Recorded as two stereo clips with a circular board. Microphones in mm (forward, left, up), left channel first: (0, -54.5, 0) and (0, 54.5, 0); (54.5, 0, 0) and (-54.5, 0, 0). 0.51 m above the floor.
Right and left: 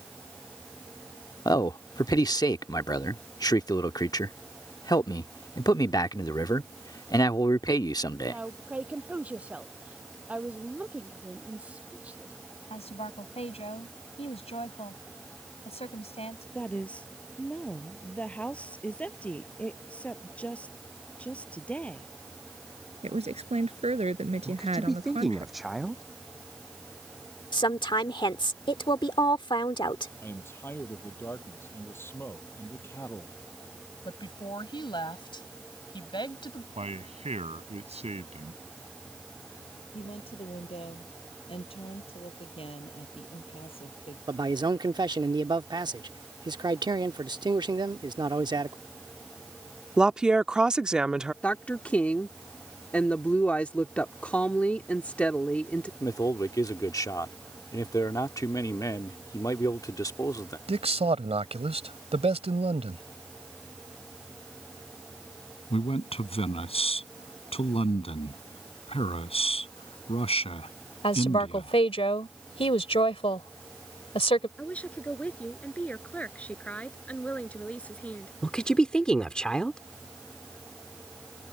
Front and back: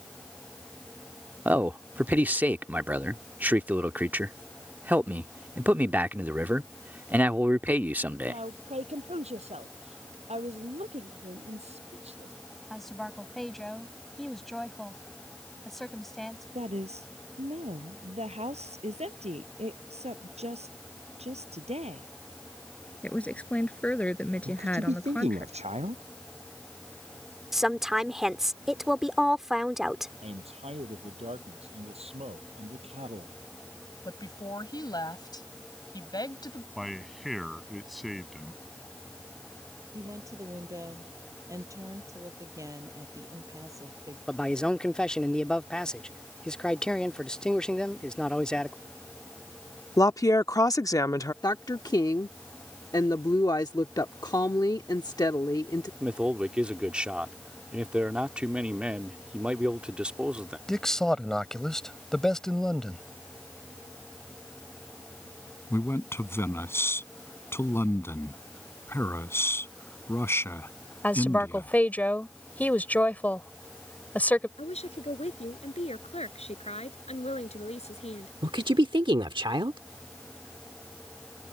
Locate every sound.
1.4 s a man speaking: 115° right
8.3 s a woman speaking: 170° left
12.7 s a woman speaking: 85° right
16.6 s a woman speaking: 170° right
23.0 s a woman speaking: 80° left
24.4 s a woman speaking: straight behind
27.5 s a woman speaking: 95° right
30.2 s a man speaking: 160° right
34.0 s a woman speaking: 50° right
36.8 s a man speaking: 90° left
39.9 s a woman speaking: 120° right
44.3 s a man speaking: 80° left
50.0 s a woman speaking: 15° left
51.4 s a woman speaking: 20° right
56.0 s a man speaking: 105° right
60.7 s a man speaking: 85° left
65.7 s a man speaking: 65° right
71.0 s a woman speaking: 75° right
74.6 s a woman speaking: 10° right
78.4 s a woman speaking: 170° right